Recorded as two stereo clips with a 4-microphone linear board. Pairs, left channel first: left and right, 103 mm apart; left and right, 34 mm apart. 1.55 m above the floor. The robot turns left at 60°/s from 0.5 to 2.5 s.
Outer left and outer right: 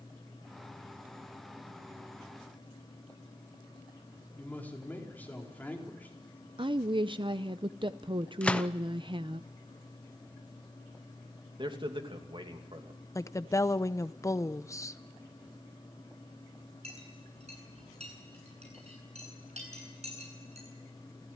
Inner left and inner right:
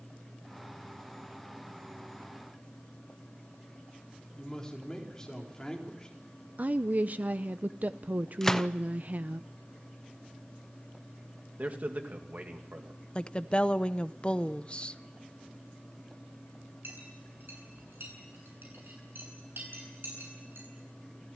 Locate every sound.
4.4 s a man speaking: 15° left (ahead or behind), 4 m
6.6 s a woman speaking: 50° right (ahead or behind), 0.6 m
8.4 s a gunshot: 10° left (ahead or behind), 0.8 m
11.6 s a man speaking: 50° right (ahead or behind), 2.5 m
13.2 s a woman speaking: 30° left (ahead or behind), 0.8 m
16.8 s a clink: 80° right, 9 m